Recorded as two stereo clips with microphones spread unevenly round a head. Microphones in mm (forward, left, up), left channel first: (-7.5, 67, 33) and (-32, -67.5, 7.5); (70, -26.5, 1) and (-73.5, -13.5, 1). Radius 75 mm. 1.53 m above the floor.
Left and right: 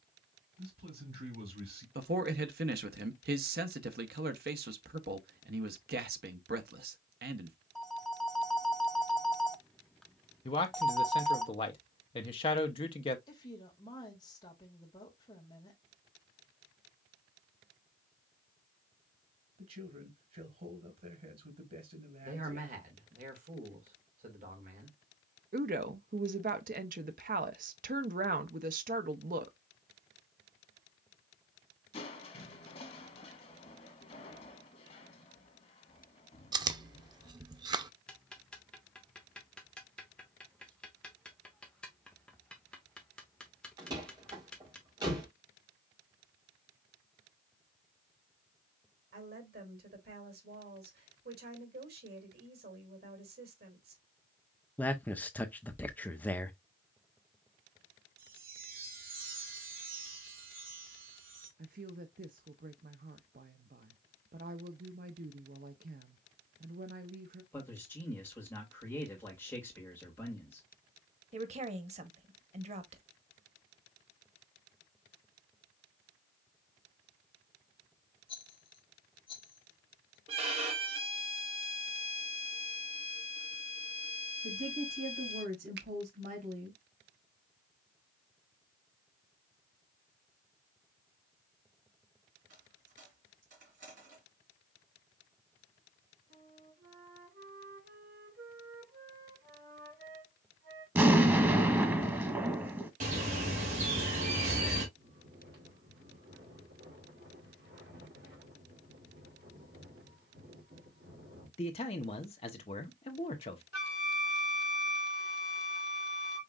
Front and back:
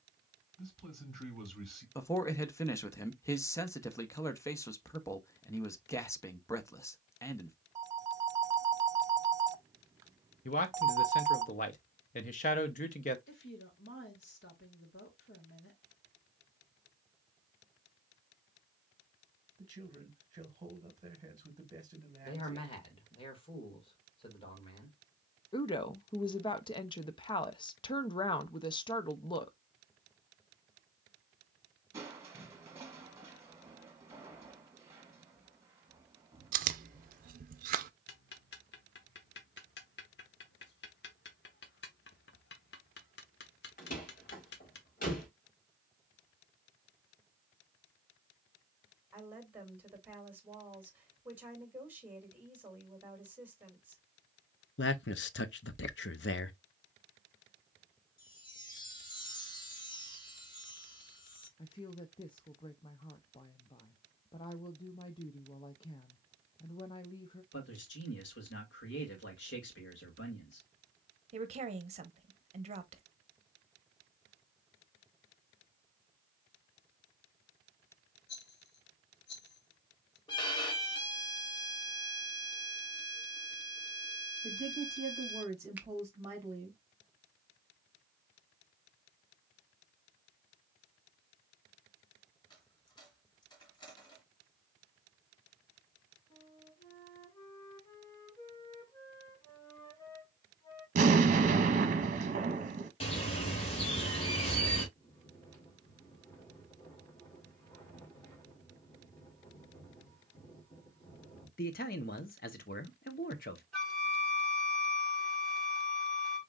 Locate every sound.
0.6 s a man speaking: 90° right, 3.5 m
1.9 s a man speaking: 75° right, 0.8 m
7.8 s a phone ringing: 140° left, 0.5 m
10.4 s a man speaking: 30° left, 0.8 m
13.3 s a woman speaking: 15° left, 2 m
19.6 s a man speaking: 120° right, 1.8 m
22.2 s a man speaking: 60° right, 2 m
25.5 s a woman speaking: 60° right, 0.6 m
31.9 s crushing: 105° left, 1.3 m
36.5 s chewing: 165° right, 0.6 m
38.1 s ticking: 5° right, 1.0 m
43.8 s a door slam: 35° right, 2 m
49.1 s a woman speaking: 105° right, 2.5 m
54.8 s a man speaking: straight ahead, 0.6 m
58.2 s a chime: 65° right, 1.8 m
61.6 s a woman speaking: 65° right, 0.6 m
67.5 s a man speaking: 5° left, 2.5 m
71.3 s a woman speaking: 145° right, 1.0 m
78.3 s a rattle: 20° left, 0.9 m
80.3 s a violin: 50° right, 1.2 m
84.4 s a woman speaking: 115° right, 2.5 m
85.8 s a finger snap: 105° right, 0.7 m
92.5 s a dropped coin: 60° right, 2.5 m
96.3 s a flute: 70° right, 1.9 m
101.0 s an explosion: straight behind, 0.9 m
103.0 s a bird: 55° right, 2.5 m
105.0 s snoring: 80° right, 3 m
111.6 s a man speaking: 30° left, 0.9 m
113.7 s a flute: 80° left, 1.2 m